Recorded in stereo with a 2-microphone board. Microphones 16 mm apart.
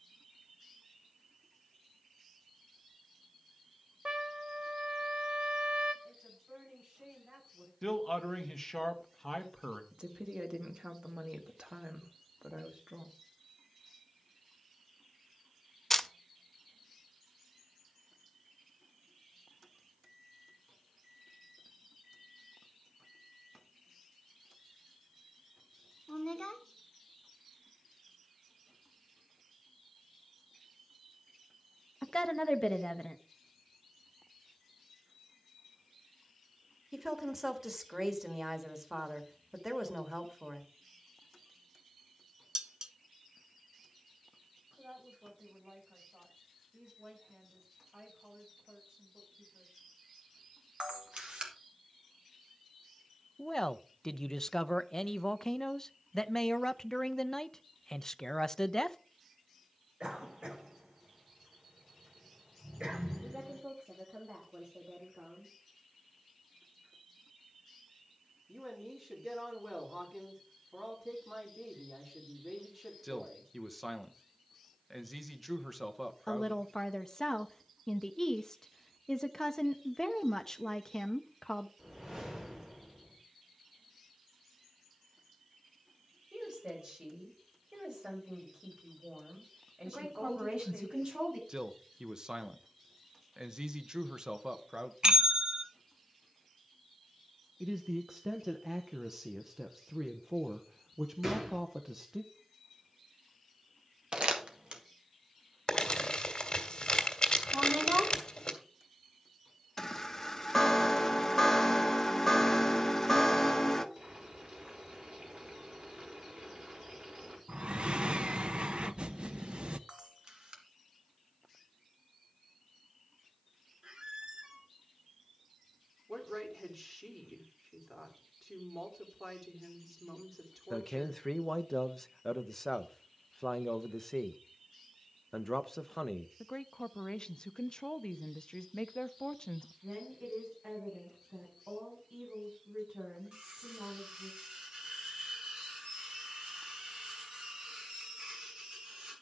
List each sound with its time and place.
4.0 s a trumpet: 75° right (ahead or behind), 1.3 m
6.0 s a woman speaking: 65° right (ahead or behind), 8 m
7.8 s a man speaking: 10° left (ahead or behind), 1.5 m
9.9 s a woman speaking: 60° right (ahead or behind), 1.4 m
15.9 s a camera shutter: 20° left (ahead or behind), 0.6 m
20.0 s a microwave: 65° right (ahead or behind), 8.5 m
26.1 s a woman speaking: 40° left (ahead or behind), 1.5 m
32.0 s a woman speaking: 35° left (ahead or behind), 0.9 m
36.9 s a woman speaking: 15° right (ahead or behind), 1.5 m
42.5 s dishes clattering: 45° right (ahead or behind), 0.7 m
44.7 s a woman speaking: 75° right (ahead or behind), 6.5 m
50.8 s a camera shutter: 75° right (ahead or behind), 3 m
53.4 s a man speaking: 25° left (ahead or behind), 0.5 m
60.0 s a cough: 75° right (ahead or behind), 5.5 m
63.2 s a woman speaking: 60° right (ahead or behind), 2.5 m
68.5 s a man speaking: 30° right (ahead or behind), 3 m
73.0 s a man speaking: 5° right (ahead or behind), 1.1 m
76.3 s a woman speaking: 25° left (ahead or behind), 0.7 m
81.8 s a whoosh: 40° right (ahead or behind), 4 m
86.3 s a woman speaking: 50° right (ahead or behind), 6 m
89.8 s a woman speaking: 70° right (ahead or behind), 7.5 m
91.5 s a man speaking: 45° right (ahead or behind), 0.9 m
95.0 s a bell: 50° right (ahead or behind), 0.9 m
97.6 s a man speaking: 30° right (ahead or behind), 0.9 m
101.2 s a gunshot: 30° right (ahead or behind), 4 m
104.1 s crumpling: 70° right (ahead or behind), 1.8 m
105.7 s crumpling: 40° left (ahead or behind), 2 m
107.5 s a woman speaking: 75° right (ahead or behind), 4 m
109.8 s a chime: 10° left (ahead or behind), 1.3 m
114.0 s boiling: 75° right (ahead or behind), 4.5 m
117.5 s breathing: 85° right, 0.6 m
119.9 s a camera shutter: 55° right (ahead or behind), 2.5 m
123.8 s a squeak: 55° right (ahead or behind), 1.2 m
126.1 s a woman speaking: 15° right (ahead or behind), 3 m
130.7 s a man speaking: 10° left (ahead or behind), 0.7 m
136.4 s a woman speaking: 45° left (ahead or behind), 0.6 m
139.8 s a woman speaking: 75° right (ahead or behind), 6 m
143.3 s cutlery clinking: 85° right, 6.5 m